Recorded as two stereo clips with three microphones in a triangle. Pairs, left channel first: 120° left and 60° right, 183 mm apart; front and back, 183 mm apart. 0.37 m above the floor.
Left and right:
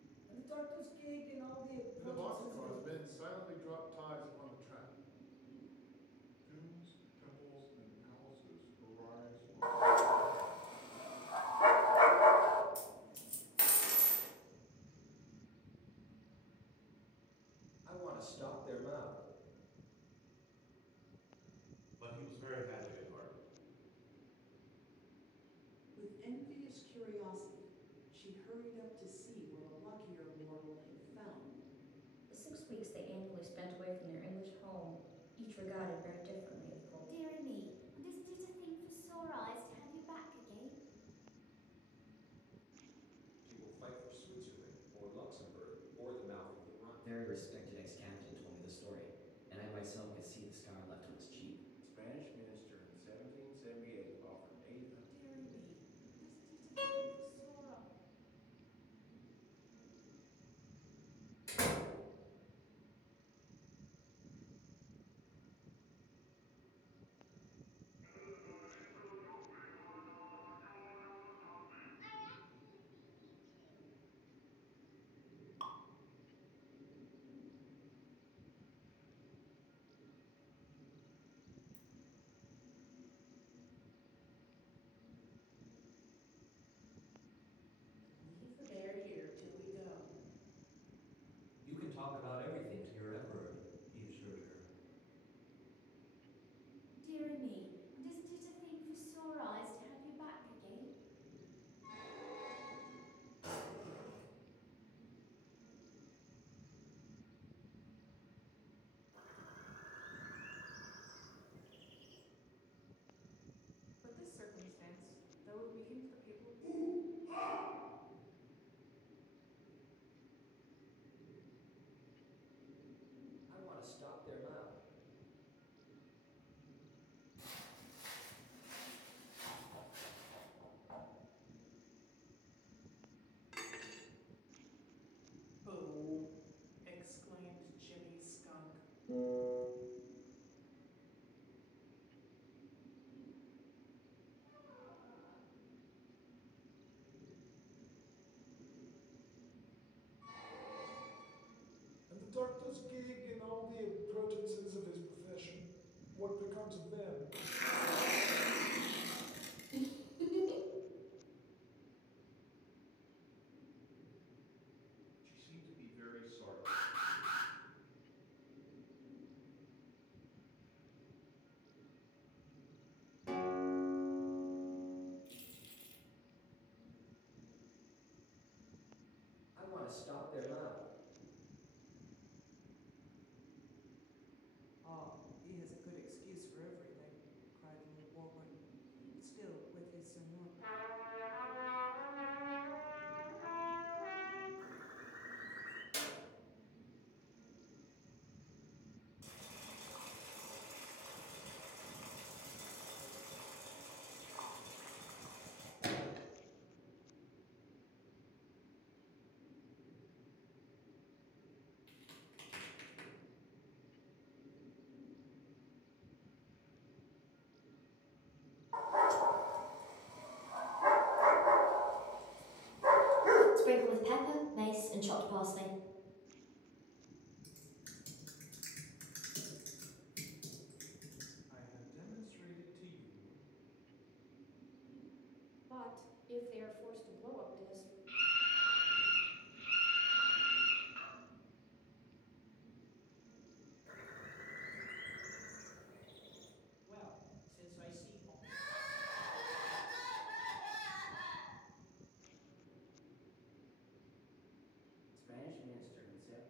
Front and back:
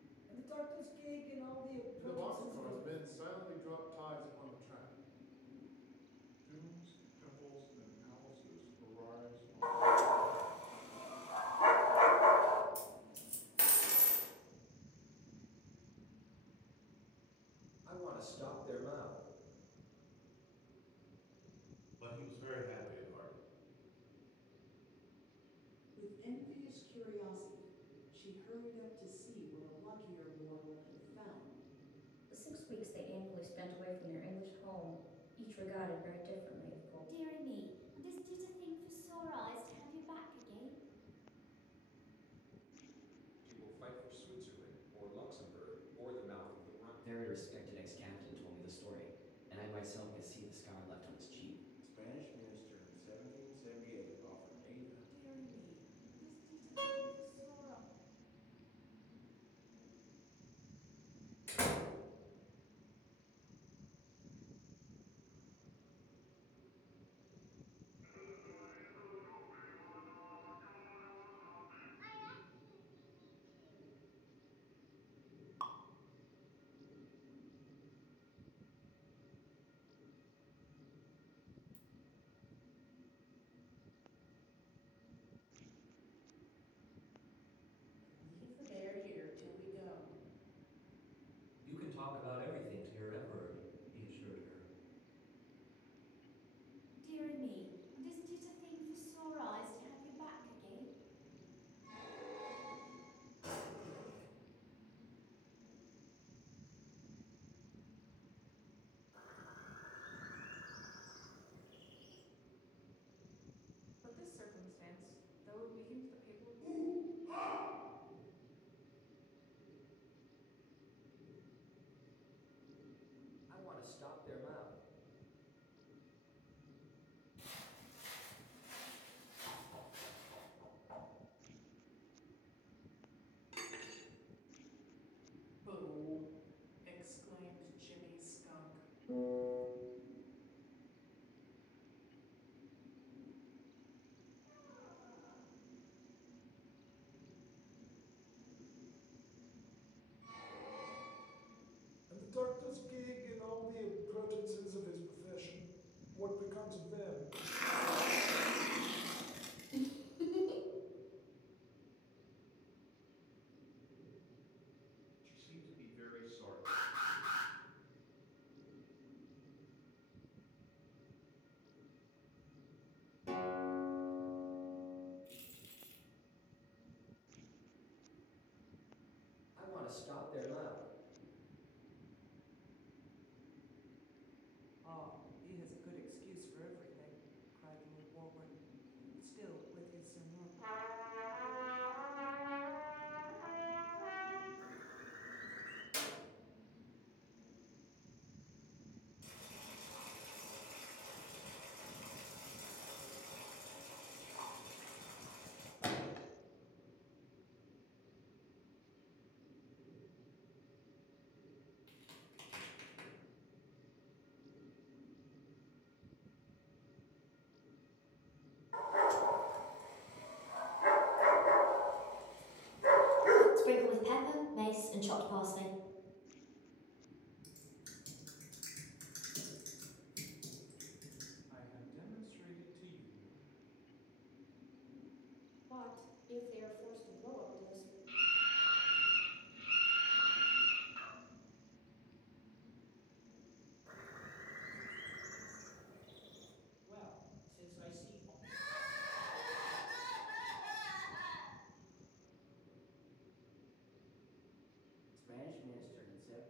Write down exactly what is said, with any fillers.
And the doctor's gig and all the... The boxcars men silently dropped ties upon the track. Tombs, temples, and palaces arise on I want to stop their mouth. But he was very happy at heart. With envious curiosity, she hurried up to see what a luckier mortal had found. The six weeks they annually spent away from their English home, each regarded very differently, of course. Dear me, isn't it a thing for sore eyes to have you back again? She will fight for Switzerland, or Luxembourg, or the mouth of the Rhine. A very respected ex-captain told me the story, and I myself could see the scar left on his cheek. The Spanish minister in seventeen seventy-eight offered aid. Dear me, isn't it a thing for sore eyes? Talk about everything to your emperor, he assured her. Dear me, isn't it a thing for sore eyes to have you back again? But this circumstance, though it weakened the people to stop their mouth. Boo! Exclaimed Jimmy Skunk. Doctor's gig and all the appurtenances of his profession, what becomes of them? She seemed to be very sorry. I want to stop their mouth. Ah, he has a good excuse for everything, cried Lord Warburton, still with his sermon. Sprinkle with pepper, mace, and chopped parsley. I have demonstrated to you. But if they are forced to blow up this. Well, since I see. Spanish minister himself.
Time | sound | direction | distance
0.3 | a man speaking | 75° left | 1.7 m
2.0 | a man speaking | 130° right | 0.8 m
6.5 | a man speaking | 95° left | 1.5 m
9.6 | a dog barking | 55° left | 0.5 m
12.8 | a dropped coin | 155° left | 1.3 m
17.9 | a man speaking | 140° right | 1.5 m
22.0 | a man speaking | 10° right | 1.5 m
26.0 | a woman speaking | 25° left | 0.9 m
32.3 | a woman speaking | 25° left | 1.5 m
37.1 | a woman speaking | 170° right | 0.9 m
43.5 | a man speaking | 120° right | 1.2 m
47.0 | a man speaking | 60° left | 1.4 m
51.8 | a man speaking | 15° left | 1.6 m
55.1 | a woman speaking | 145° right | 0.8 m
56.8 | a violin | 125° left | 1.4 m
61.5 | a door slam | 65° left | 1.0 m
68.0 | singing | 50° left | 1.9 m
72.0 | a child speaking | 110° left | 0.6 m
75.6 | dripping | 105° right | 0.5 m
81.7 | a ringtone | 35° left | 0.8 m
88.0 | a woman speaking | 155° left | 1.8 m
91.7 | a man speaking | 165° right | 1.9 m
97.0 | a woman speaking | 175° right | 1.4 m
101.8 | a squeak | 35° left | 1.7 m
103.4 | a drawer | 60° left | 1.3 m
109.1 | a bird | 50° right | 0.8 m
114.0 | a woman speaking | 55° left | 1.0 m
116.6 | a shout | 100° left | 1.4 m
123.5 | a man speaking | 75° right | 1.0 m
127.4 | footsteps | 50° left | 0.7 m
129.4 | knocking | 10° right | 1.3 m
133.5 | cutlery clinking | 145° right | 0.6 m
135.7 | a woman speaking | 160° right | 1.3 m
139.1 | a piano | 75° left | 0.8 m
144.4 | a squeak | 160° left | 1.5 m
150.2 | a squeak | 40° left | 1.5 m
152.1 | a man speaking | 55° right | 0.8 m
157.3 | tearing paper | 95° left | 0.8 m
159.7 | a giggle | 65° left | 1.7 m
165.2 | a man speaking | 135° right | 1.7 m
166.7 | an alarm | 130° left | 1.6 m
173.3 | a guitar | 155° right | 1.1 m
175.2 | keys jangling | 65° left | 0.6 m
179.6 | a man speaking | 45° left | 1.7 m
184.8 | a woman speaking | 115° left | 0.8 m
190.6 | a trumpet | 105° left | 1.0 m
194.6 | a bird | 10° left | 0.7 m
195.9 | a clap | 165° left | 1.5 m
199.2 | boiling | 10° left | 1.0 m
205.8 | a gunshot | 80° right | 0.7 m
211.9 | a crack | 140° left | 1.5 m
218.7 | a dog barking | 10° left | 0.9 m
223.6 | a woman speaking | 25° right | 1.0 m
227.4 | typing on a keyboard | 170° right | 1.0 m
231.5 | a man speaking | 165° left | 1.0 m
235.7 | a woman speaking | 35° left | 0.9 m
238.1 | a scream | 175° right | 0.9 m
243.9 | a bird | 115° left | 0.6 m
246.8 | a man speaking | 155° right | 1.3 m
248.4 | crying | 155° right | 2.0 m
255.2 | a man speaking | 55° left | 1.9 m